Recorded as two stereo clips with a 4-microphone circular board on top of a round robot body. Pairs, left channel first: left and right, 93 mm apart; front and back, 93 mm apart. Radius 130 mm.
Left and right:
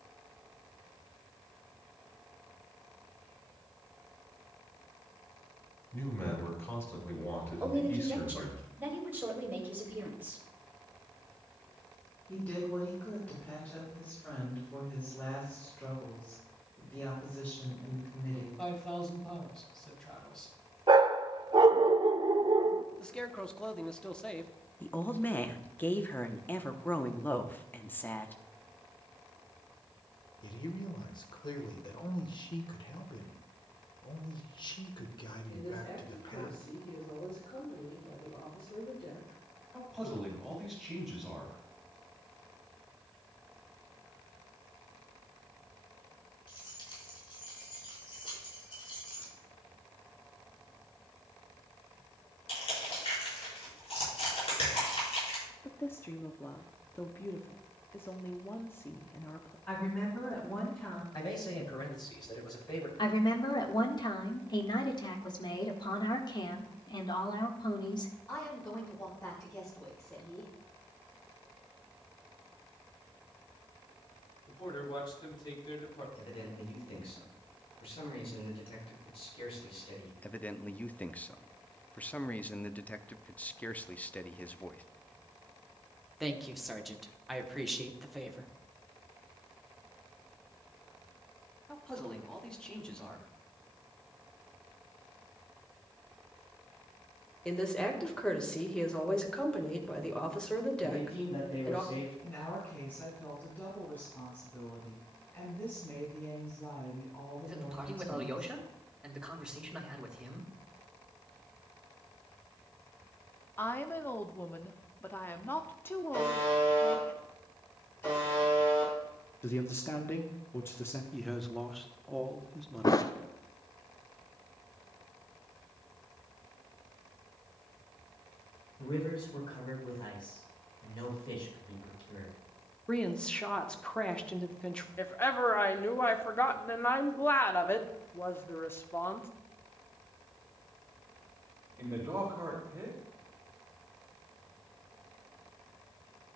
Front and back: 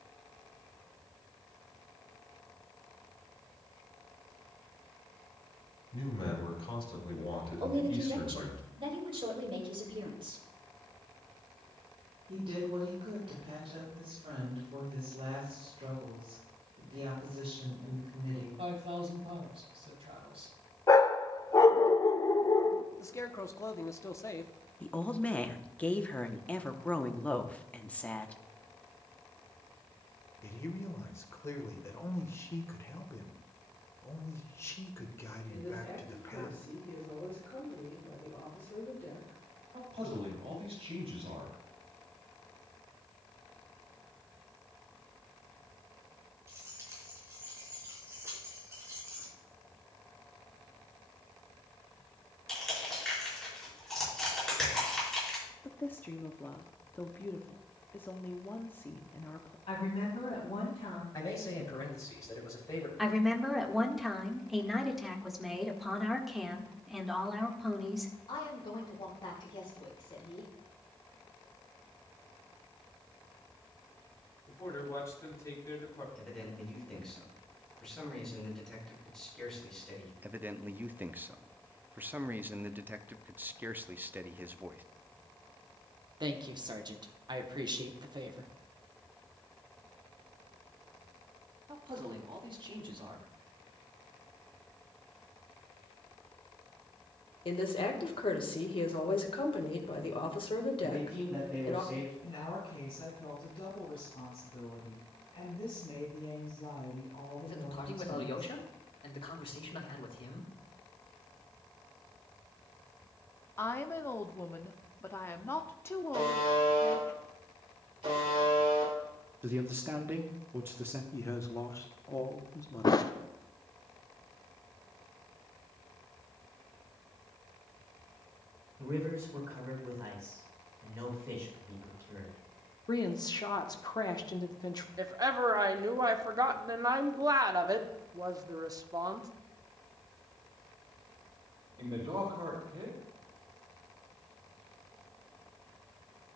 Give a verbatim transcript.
New men were constantly wanted in Only the the king Eastern mentioned Bloc. that he would shortly make his appearance. He did what he could to patch up his friend for his last struggles with the opposition in the committee. Five thousand pounds, said Charles. The Scarecrow's clothing is still safe. The old man gave her an ever-growing loaf and said, Yet he realized clearly that only she could help him. Only she could guide him back to the path. He is always accompanied by the officer of the deck. How puzzling all these changes are. This dream of love, though beautiful, is only one scene in our play. I remember at one time... I may say in parentheses that it was a favorite... I remember at one time a night attack was made upon our camp and all our ponies. I am going to walk back to Guestwick, said he. The porter watched them take their departure. Evidently you think so. For some reason the detective could scarcely steady... Evidently you think so. For some reason the detective could scarcely steady his voice. Thank you, Sergeant. I appreciate the favor. How puzzling all these changes are. In this act of courtesy, he is always accompanied by the officer of the deck. Thinking that they were safe. In our case, I felt a double responsibility, and this made the anxiety all the more. The party with Alyosha and the conversation I had with him. I'm an old woman, but I am not too old. To the understanding, or to the sense he has lost all his money. The rivers were covered with ice, and no fish could be procured. Brian's shots crashed into the control. If ever I knew I've forgotten, and I'm glad of it, was the response. In the dog cart pit?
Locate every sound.
5.9 s a man speaking: 30° left, 4.5 m
7.6 s a woman speaking: 160° right, 2.5 m
12.3 s a woman speaking: 165° left, 6 m
18.6 s a man speaking: 170° left, 6 m
20.9 s a dog barking: 50° right, 0.7 m
23.0 s a man speaking: 15° left, 1.1 m
24.8 s a woman speaking: 55° left, 1.1 m
30.4 s a man speaking: 60° left, 1.6 m
35.5 s a woman speaking: 75° left, 6 m
39.7 s a man speaking: 175° left, 5.5 m
46.5 s keys jangling: 120° left, 5 m
52.5 s crushing: 85° left, 5.5 m
55.6 s a woman speaking: 50° left, 0.9 m
59.7 s a woman speaking: 30° left, 3.5 m
61.1 s a man speaking: 50° left, 4 m
63.0 s a woman speaking: 95° left, 1.6 m
68.3 s a woman speaking: 40° left, 4 m
74.5 s a man speaking: 55° left, 3.5 m
76.2 s a man speaking: 85° left, 6 m
80.2 s a man speaking: 140° left, 0.7 m
86.2 s a woman speaking: straight behind, 1.3 m
91.7 s a man speaking: 170° left, 2 m
97.5 s a woman speaking: 10° left, 1.8 m
100.8 s a man speaking: 105° left, 4.5 m
102.2 s a woman speaking: 25° left, 4.5 m
107.5 s a man speaking: 10° right, 2 m
113.6 s a woman speaking: 40° left, 0.8 m
116.1 s a buzzer: 155° left, 4.5 m
119.4 s a man speaking: 135° left, 1.3 m
121.1 s a man speaking: 5° left, 1.1 m
122.8 s a thud: 45° left, 0.6 m
128.8 s a man speaking: 120° left, 4.5 m
132.9 s a woman speaking: 15° left, 1.3 m
135.0 s a woman speaking: 150° left, 1.0 m
141.8 s a man speaking: 150° right, 3 m